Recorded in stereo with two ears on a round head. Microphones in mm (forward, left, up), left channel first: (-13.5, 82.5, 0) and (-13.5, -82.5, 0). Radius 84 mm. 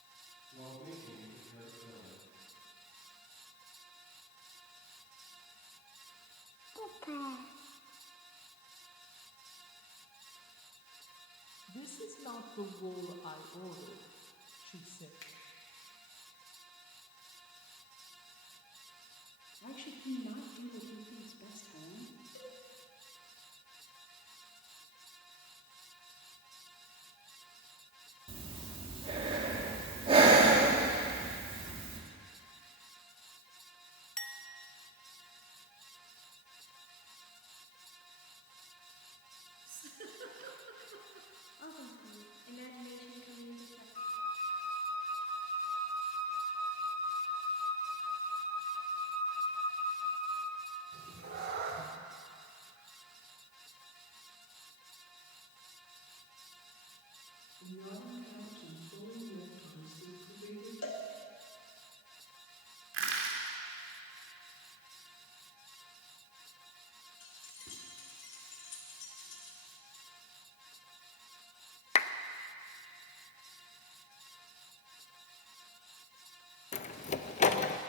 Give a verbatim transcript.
Walking is just love. Papa. This is not the wool I ordered, she said. Why should he not do what he thinks best for him? Imagination coming into play. One couch and fully left to receive the baby.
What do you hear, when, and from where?
0.5 s a man speaking: 45° left (ahead or behind), 8 m
6.8 s a child speaking: 15° left (ahead or behind), 0.6 m
11.7 s a woman speaking: 30° left (ahead or behind), 1.3 m
15.2 s a finger snap: 85° left, 2.0 m
19.6 s a woman speaking: 45° left (ahead or behind), 1.8 m
22.4 s a cowbell: 75° left (ahead or behind), 2.0 m
28.3 s breathing: 30° right (ahead or behind), 1.9 m
34.2 s a clink: 5° left (ahead or behind), 0.9 m
39.7 s a giggle: 50° right (ahead or behind), 2 m
41.6 s a woman speaking: 50° left (ahead or behind), 2 m
44.0 s a flute: 30° left (ahead or behind), 5.5 m
50.9 s a cat meowing: 55° right (ahead or behind), 1.4 m
57.6 s a woman speaking: 70° left (ahead or behind), 3.5 m
60.8 s a cowbell: 75° left (ahead or behind), 1.9 m
62.9 s crushing: 85° right, 3 m
67.2 s keys jangling: 65° left (ahead or behind), 2.5 m
72.0 s a clap: 35° left (ahead or behind), 0.5 m
76.7 s a door slam: 40° left (ahead or behind), 0.6 m